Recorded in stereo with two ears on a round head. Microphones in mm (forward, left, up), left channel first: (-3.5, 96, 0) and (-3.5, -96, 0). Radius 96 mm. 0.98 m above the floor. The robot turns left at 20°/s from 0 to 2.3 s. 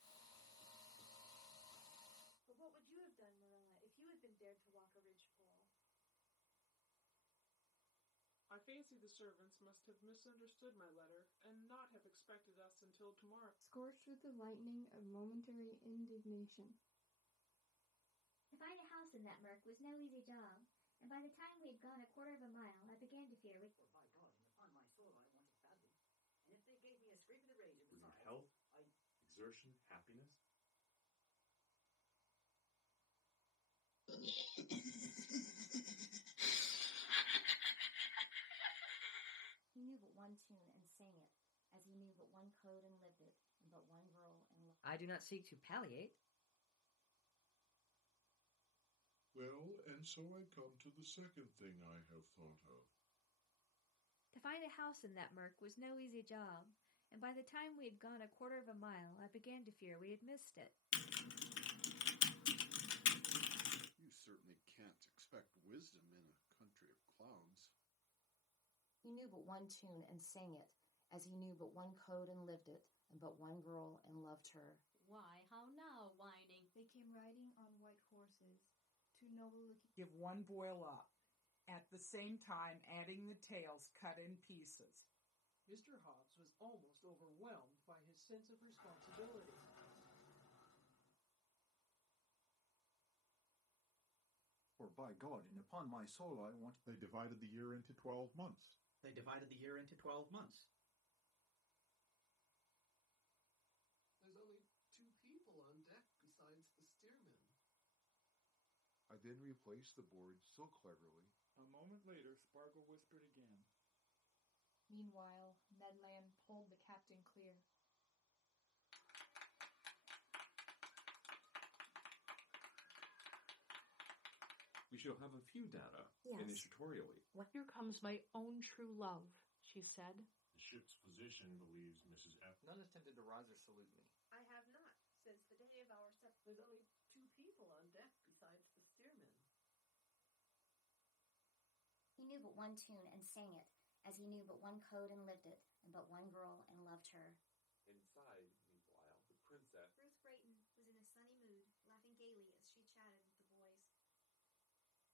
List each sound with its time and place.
2.5 s a woman speaking: 40° left (ahead or behind), 2.5 m
8.5 s a woman speaking: 25° left (ahead or behind), 1.9 m
13.6 s a woman speaking: 15° left (ahead or behind), 0.6 m
18.5 s a woman speaking: 40° left (ahead or behind), 1.2 m
23.8 s a man speaking: 30° left (ahead or behind), 3 m
27.9 s a man speaking: 35° left (ahead or behind), 2 m
34.1 s laughter: 55° left (ahead or behind), 0.8 m
39.8 s a woman speaking: 10° right (ahead or behind), 0.8 m
44.8 s a man speaking: 40° left (ahead or behind), 0.6 m
49.3 s a man speaking: 30° right (ahead or behind), 1.1 m
54.3 s a woman speaking: 40° left (ahead or behind), 0.5 m
60.9 s typing on a keyboard: 60° left (ahead or behind), 0.7 m
64.0 s a man speaking: 45° right (ahead or behind), 0.6 m
69.0 s a woman speaking: 15° left (ahead or behind), 0.7 m
74.9 s a woman speaking: centre (ahead or behind), 1.2 m
76.8 s a woman speaking: 35° left (ahead or behind), 0.8 m
80.0 s a woman speaking: 15° left (ahead or behind), 0.7 m
85.7 s a woman speaking: 20° right (ahead or behind), 1.4 m
88.6 s a sliding door: 65° left (ahead or behind), 1.3 m
94.8 s a man speaking: centre (ahead or behind), 1.0 m
96.9 s a man speaking: 15° right (ahead or behind), 0.6 m
99.0 s a man speaking: 60° right (ahead or behind), 0.8 m
104.2 s a woman speaking: 20° left (ahead or behind), 3 m
109.1 s a man speaking: 5° right (ahead or behind), 0.6 m
111.6 s a man speaking: 35° right (ahead or behind), 0.9 m
114.9 s a woman speaking: 20° left (ahead or behind), 1.6 m
118.9 s a clap: 50° left (ahead or behind), 1.4 m
124.9 s a man speaking: 70° left (ahead or behind), 1.0 m
126.2 s a woman speaking: 15° right (ahead or behind), 0.7 m
127.5 s a woman speaking: 5° left (ahead or behind), 0.6 m
130.5 s a man speaking: 30° left (ahead or behind), 3 m
132.6 s a man speaking: 15° right (ahead or behind), 1.3 m
134.3 s a woman speaking: 45° left (ahead or behind), 2.0 m
136.4 s a woman speaking: 10° right (ahead or behind), 1.6 m
142.2 s a woman speaking: 45° left (ahead or behind), 1.2 m
147.9 s a man speaking: 30° left (ahead or behind), 2.5 m
150.0 s a woman speaking: 50° left (ahead or behind), 1.2 m